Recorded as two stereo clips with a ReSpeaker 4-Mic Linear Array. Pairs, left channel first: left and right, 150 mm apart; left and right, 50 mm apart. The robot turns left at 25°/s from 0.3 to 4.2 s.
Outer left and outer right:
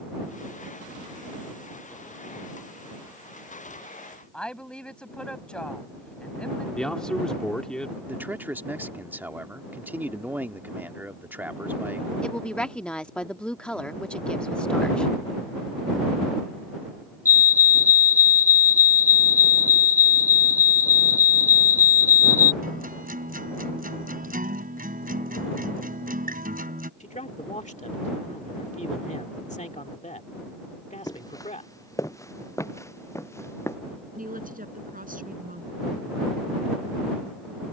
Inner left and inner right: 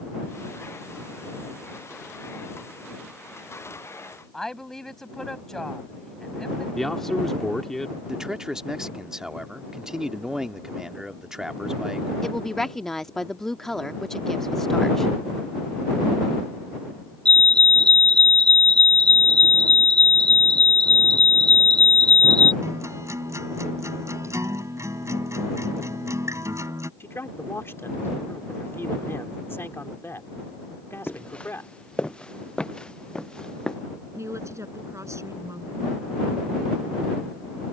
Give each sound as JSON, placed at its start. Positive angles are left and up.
{"t": 4.3, "sound": "a woman speaking", "side_deg": 5}
{"t": 6.8, "sound": "a man speaking", "side_deg": 5}
{"t": 8.1, "sound": "a man speaking", "side_deg": -15}
{"t": 12.2, "sound": "a woman speaking", "side_deg": 5}
{"t": 17.2, "sound": "a fire alarm", "side_deg": 20}
{"t": 22.6, "sound": "a guitar", "side_deg": -75}
{"t": 27.0, "sound": "a man speaking", "side_deg": 50}
{"t": 31.1, "sound": "footsteps", "side_deg": 25}
{"t": 34.1, "sound": "a woman speaking", "side_deg": -70}